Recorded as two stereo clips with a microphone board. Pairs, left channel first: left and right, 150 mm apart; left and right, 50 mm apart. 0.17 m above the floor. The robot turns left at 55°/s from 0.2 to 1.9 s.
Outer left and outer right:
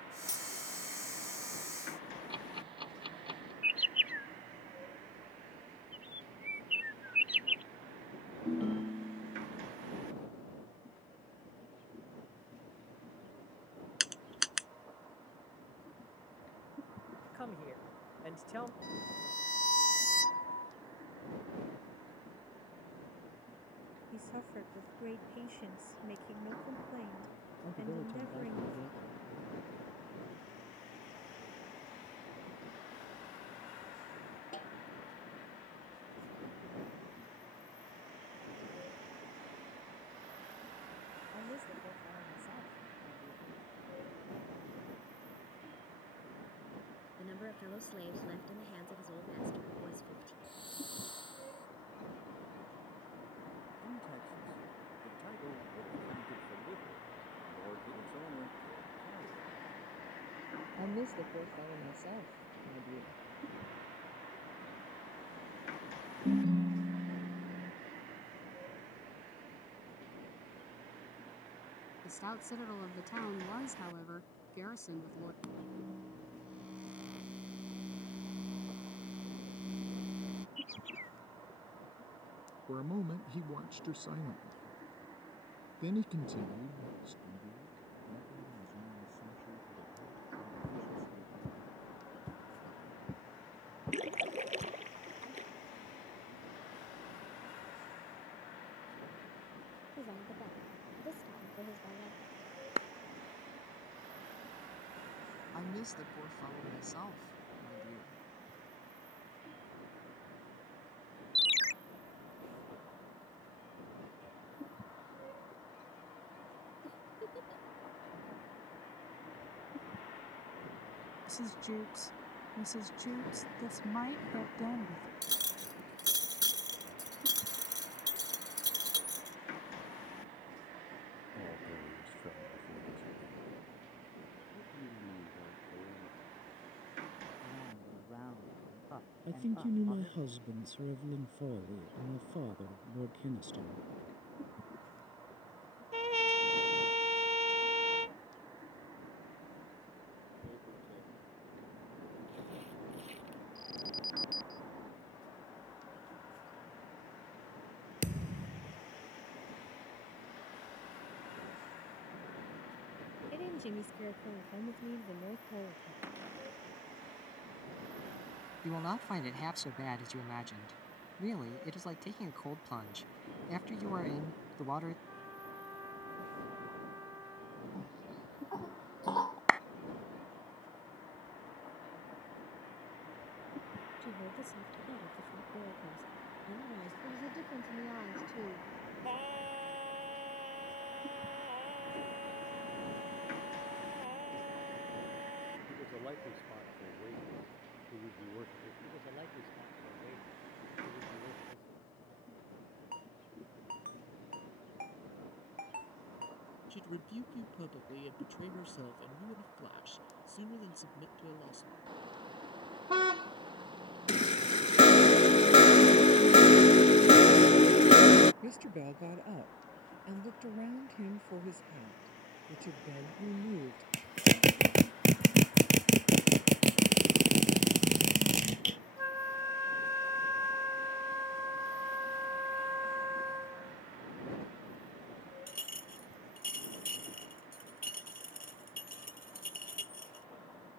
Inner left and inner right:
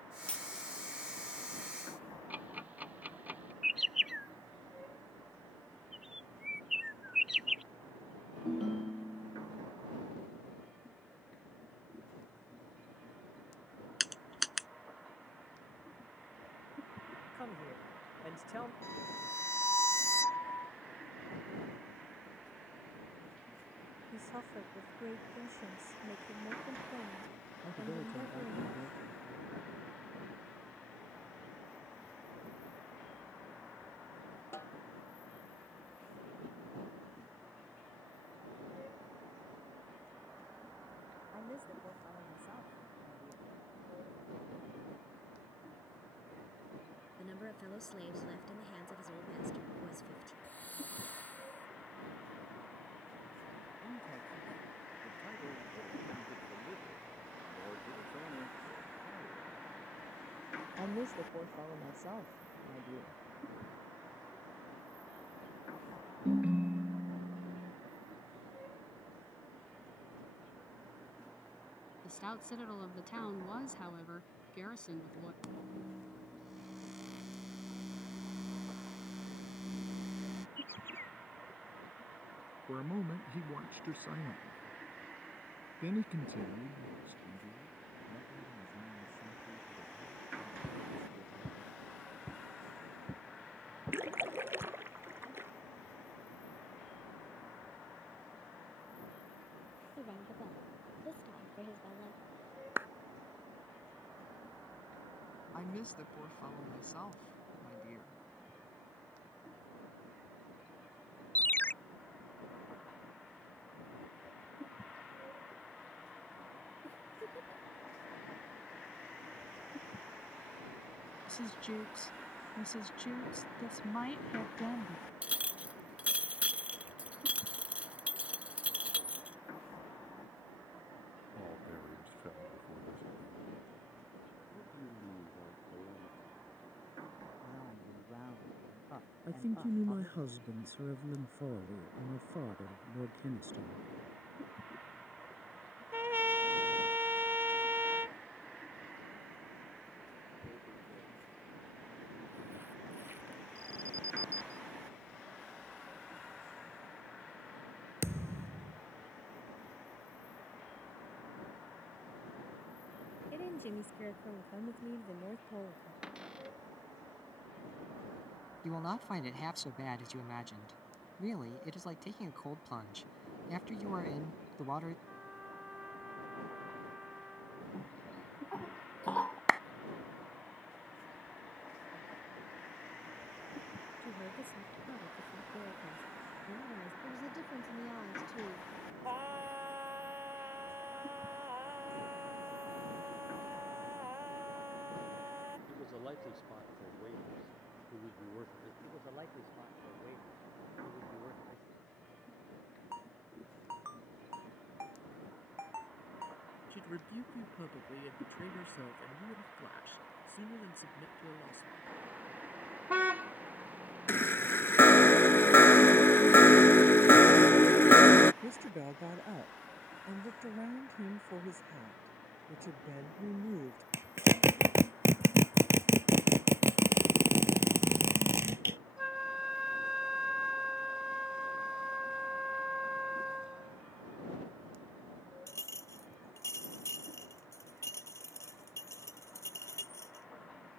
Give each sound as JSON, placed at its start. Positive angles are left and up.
{"t": 0.3, "sound": "a dropped coin", "side_deg": 25}
{"t": 2.3, "sound": "ticking", "side_deg": -35}
{"t": 3.6, "sound": "a bird", "side_deg": -10}
{"t": 8.4, "sound": "a ringtone", "side_deg": 5}
{"t": 14.0, "sound": "crushing", "side_deg": 0}
{"t": 17.3, "sound": "a woman speaking", "side_deg": 0}
{"t": 18.8, "sound": "a violin", "side_deg": 60}
{"t": 24.1, "sound": "a woman speaking", "side_deg": -70}
{"t": 27.6, "sound": "a man speaking", "side_deg": 50}
{"t": 34.5, "sound": "a snare drum", "side_deg": 60}
{"t": 41.3, "sound": "a woman speaking", "side_deg": -35}
{"t": 47.2, "sound": "a woman speaking", "side_deg": 10}
{"t": 50.4, "sound": "a hiss", "side_deg": 35}
{"t": 53.8, "sound": "a man speaking", "side_deg": 30}
{"t": 60.8, "sound": "a woman speaking", "side_deg": -75}
{"t": 66.2, "sound": "a ringtone", "side_deg": -30}
{"t": 72.0, "sound": "a woman speaking", "side_deg": 20}
{"t": 75.4, "sound": "a microwave", "side_deg": -10}
{"t": 80.6, "sound": "a bird", "side_deg": 50}
{"t": 82.7, "sound": "a man speaking", "side_deg": -35}
{"t": 87.2, "sound": "a man speaking", "side_deg": -45}
{"t": 90.6, "sound": "footsteps", "side_deg": -20}
{"t": 93.9, "sound": "a splash", "side_deg": -50}
{"t": 100.0, "sound": "a woman speaking", "side_deg": 25}
{"t": 102.8, "sound": "a clap", "side_deg": -45}
{"t": 105.5, "sound": "a woman speaking", "side_deg": 30}
{"t": 111.3, "sound": "a ringtone", "side_deg": 45}
{"t": 116.8, "sound": "a giggle", "side_deg": 35}
{"t": 121.3, "sound": "a woman speaking", "side_deg": 20}
{"t": 125.2, "sound": "a clink", "side_deg": -25}
{"t": 131.3, "sound": "a man speaking", "side_deg": -30}
{"t": 134.5, "sound": "a man speaking", "side_deg": 75}
{"t": 137.4, "sound": "a man speaking", "side_deg": 5}
{"t": 139.3, "sound": "a woman speaking", "side_deg": -55}
{"t": 145.9, "sound": "a trumpet", "side_deg": -45}
{"t": 150.4, "sound": "tearing paper", "side_deg": -45}
{"t": 153.6, "sound": "an alarm", "side_deg": -70}
{"t": 158.0, "sound": "a thud", "side_deg": -65}
{"t": 163.3, "sound": "a woman speaking", "side_deg": 45}
{"t": 166.0, "sound": "a cupboard door", "side_deg": -15}
{"t": 168.6, "sound": "a man speaking", "side_deg": 0}
{"t": 175.1, "sound": "a trumpet", "side_deg": -20}
{"t": 177.8, "sound": "a cough", "side_deg": 25}
{"t": 179.5, "sound": "a clap", "side_deg": 5}
{"t": 184.0, "sound": "a woman speaking", "side_deg": 45}
{"t": 187.0, "sound": "a woman speaking", "side_deg": -5}
{"t": 189.0, "sound": "singing", "side_deg": -55}
{"t": 195.7, "sound": "a man speaking", "side_deg": -10}
{"t": 198.8, "sound": "a man speaking", "side_deg": -75}
{"t": 202.9, "sound": "a ringtone", "side_deg": -65}
{"t": 206.7, "sound": "a woman speaking", "side_deg": 45}
{"t": 211.9, "sound": "a car horn", "side_deg": -30}
{"t": 214.1, "sound": "a chime", "side_deg": 50}
{"t": 218.4, "sound": "a woman speaking", "side_deg": -65}
{"t": 223.9, "sound": "a zipper", "side_deg": -65}
{"t": 229.0, "sound": "a flute", "side_deg": -20}
{"t": 235.5, "sound": "a clink", "side_deg": 75}